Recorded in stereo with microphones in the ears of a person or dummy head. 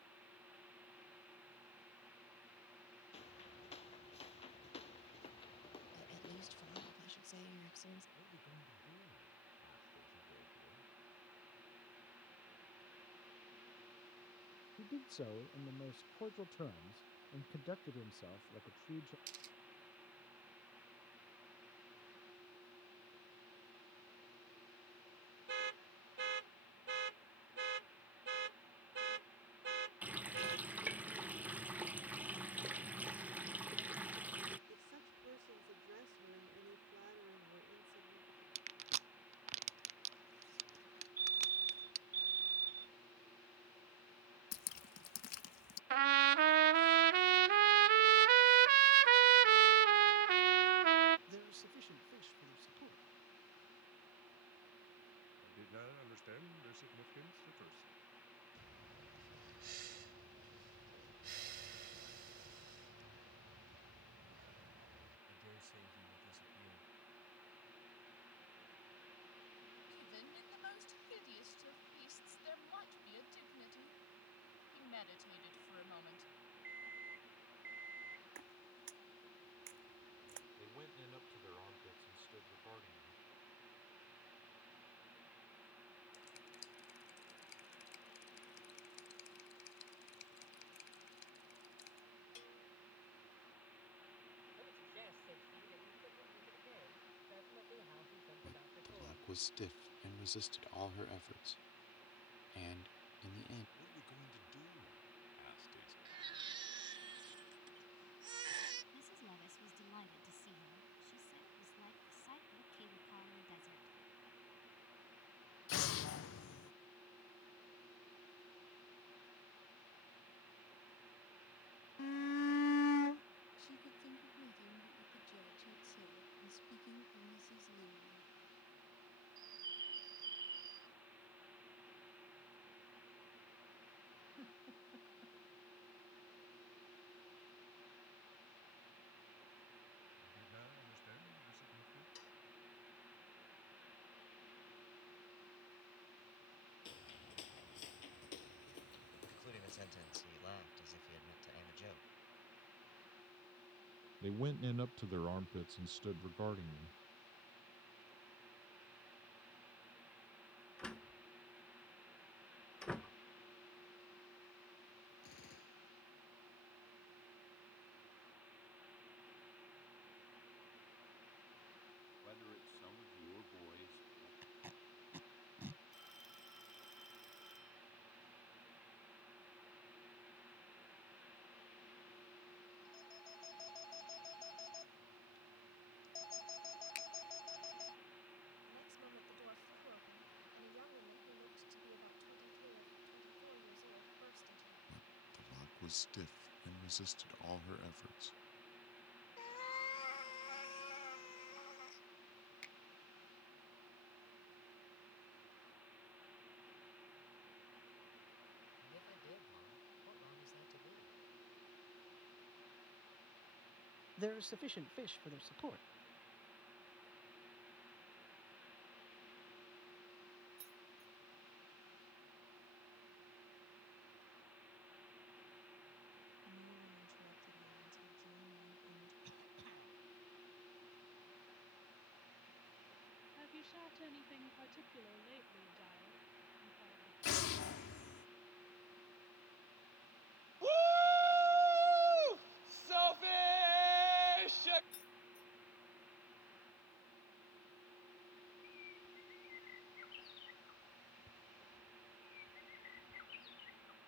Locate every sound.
3.1 s footsteps: 35° left (ahead or behind); by 6.9 s 25° left (ahead or behind)
5.9 s a woman speaking: 40° left (ahead or behind)
8.2 s a man speaking: 50° left (ahead or behind)
14.8 s a man speaking: 25° left (ahead or behind)
19.3 s a camera shutter: 50° right (ahead or behind)
25.5 s an alarm: 60° right (ahead or behind)
30.0 s a running tap: 5° right (ahead or behind)
34.7 s a woman speaking: 55° right (ahead or behind)
38.5 s crushing: 40° right (ahead or behind)
41.2 s a fire alarm: 40° right (ahead or behind)
44.5 s dripping: 50° left (ahead or behind)
45.9 s a trumpet: 45° right (ahead or behind)
51.3 s a man speaking: 75° right (ahead or behind)
55.4 s a man speaking: 55° right (ahead or behind)
58.5 s breathing: 50° right (ahead or behind)
65.3 s a man speaking: 45° right (ahead or behind)
69.9 s a woman speaking: 75° left (ahead or behind)
76.6 s an alarm clock: 10° right (ahead or behind)
78.3 s footsteps: 50° right (ahead or behind); by 80.5 s 60° right (ahead or behind)
80.6 s a man speaking: 5° right (ahead or behind)
86.1 s a finger snap: 65° left (ahead or behind)
92.3 s a bell: 35° left (ahead or behind)
94.6 s a man speaking: 15° right (ahead or behind)
98.4 s a man speaking: 35° left (ahead or behind)
103.8 s a man speaking: 55° left (ahead or behind)
106.0 s a baby crying: 20° right (ahead or behind)
108.9 s a woman speaking: 35° left (ahead or behind)
115.7 s an explosion: 65° left (ahead or behind)
122.0 s a shout: 55° left (ahead or behind)
123.6 s a woman speaking: 50° left (ahead or behind)
129.4 s a bird: 10° right (ahead or behind)
134.4 s a giggle: centre (ahead or behind)
140.2 s a man speaking: 55° right (ahead or behind)
142.2 s a cowbell: 80° left
146.8 s footsteps: 30° left (ahead or behind); by 150.2 s 50° left (ahead or behind)
149.2 s a man speaking: 55° left (ahead or behind)
154.2 s a man speaking: 20° right (ahead or behind)
160.8 s a door slam: 10° left (ahead or behind)
165.2 s a gunshot: 70° left (ahead or behind)
172.2 s a man speaking: 15° left (ahead or behind)
174.4 s tape being pulled: 10° right (ahead or behind)
175.9 s a phone ringing: centre (ahead or behind)
182.8 s a phone ringing: 25° left (ahead or behind)
186.9 s a finger snap: 50° left (ahead or behind)
188.7 s a woman speaking: 80° right
194.9 s a man speaking: 75° left (ahead or behind)
199.4 s a cat meowing: 35° left (ahead or behind)
202.6 s a finger snap: 10° left (ahead or behind)
208.8 s a man speaking: 75° left (ahead or behind)
214.2 s a man speaking: 5° right (ahead or behind)
220.6 s keys jangling: 20° right (ahead or behind)
226.4 s a woman speaking: 65° right (ahead or behind)
229.2 s a cough: 70° right (ahead or behind)
233.4 s a woman speaking: 5° right (ahead or behind)
237.2 s an explosion: 60° left (ahead or behind)
240.6 s a shout: 10° right (ahead or behind)
244.9 s keys jangling: 20° left (ahead or behind)
248.6 s a bird: 20° left (ahead or behind)